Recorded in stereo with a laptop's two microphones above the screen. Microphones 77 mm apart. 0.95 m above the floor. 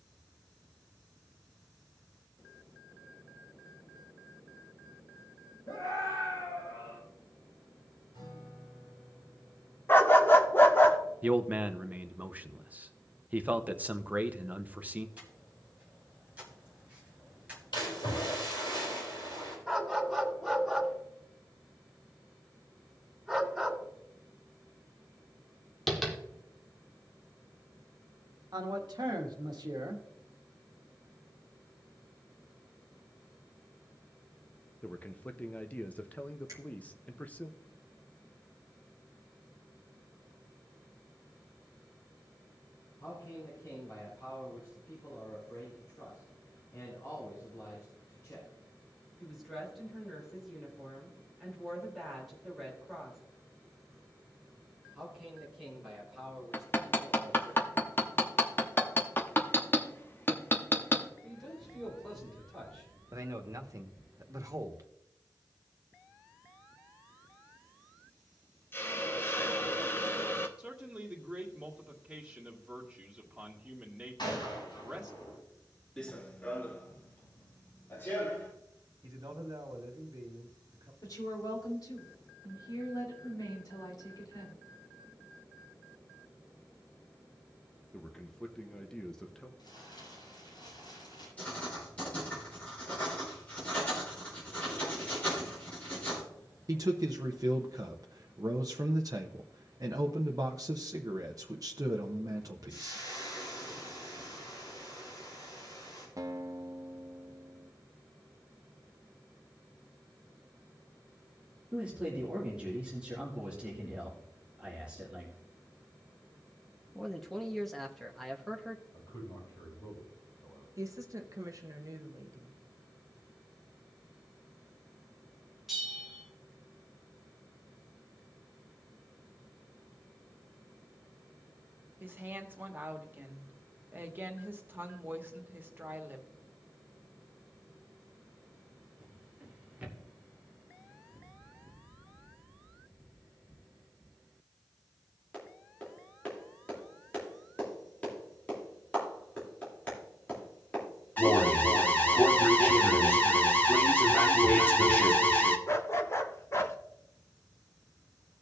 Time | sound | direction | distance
5.7 | a scream | 60° left (ahead or behind) | 5 m
8.1 | a guitar | 80° left | 4.5 m
9.9 | a dog barking | 25° left (ahead or behind) | 0.8 m
11.2 | a man speaking | 20° right (ahead or behind) | 0.8 m
15.2 | breathing | 20° right (ahead or behind) | 2 m
17.7 | a splash | 80° left | 4 m
19.7 | a dog barking | centre (ahead or behind) | 2 m
25.9 | tapping | centre (ahead or behind) | 1.3 m
28.5 | a man speaking | 65° right (ahead or behind) | 1.5 m
34.8 | a man speaking | 20° left (ahead or behind) | 0.6 m
36.5 | a finger snap | 45° right (ahead or behind) | 1.8 m
43.0 | a man speaking | 40° left (ahead or behind) | 3.5 m
49.2 | a woman speaking | centre (ahead or behind) | 3 m
55.0 | a man speaking | 5° right (ahead or behind) | 4 m
56.5 | hammering | 30° left (ahead or behind) | 0.7 m
61.2 | a man speaking | 5° left (ahead or behind) | 3.5 m
63.1 | a man speaking | 45° right (ahead or behind) | 1.3 m
68.7 | a hiss | 30° left (ahead or behind) | 0.6 m
70.6 | a man speaking | 10° right (ahead or behind) | 1.8 m
74.2 | a gunshot | 70° left (ahead or behind) | 5 m
76.0 | running footsteps | 10° left (ahead or behind) | 0.9 m
79.0 | a man speaking | 65° right (ahead or behind) | 1.5 m
81.0 | a woman speaking | 55° left (ahead or behind) | 3 m
87.9 | a man speaking | 10° left (ahead or behind) | 0.8 m
89.6 | crumpling | 65° left (ahead or behind) | 6 m
91.4 | writing | 20° left (ahead or behind) | 4.5 m
96.7 | a man speaking | 50° right (ahead or behind) | 0.7 m
102.7 | frying | 55° left (ahead or behind) | 5 m
106.2 | a guitar | 45° right (ahead or behind) | 0.6 m
111.7 | a man speaking | 15° right (ahead or behind) | 2.0 m
117.0 | a man speaking | centre (ahead or behind) | 0.9 m
118.9 | a man speaking | 45° left (ahead or behind) | 4.5 m
120.8 | a woman speaking | 45° right (ahead or behind) | 1.0 m
125.7 | a bell | 5° right (ahead or behind) | 3 m
132.0 | a woman speaking | 25° right (ahead or behind) | 1.5 m
139.0 | a drawer | 20° right (ahead or behind) | 1.4 m
145.3 | a clap | 20° left (ahead or behind) | 2.5 m
151.2 | an alarm | 25° left (ahead or behind) | 1.2 m
155.7 | a dog barking | 35° left (ahead or behind) | 0.7 m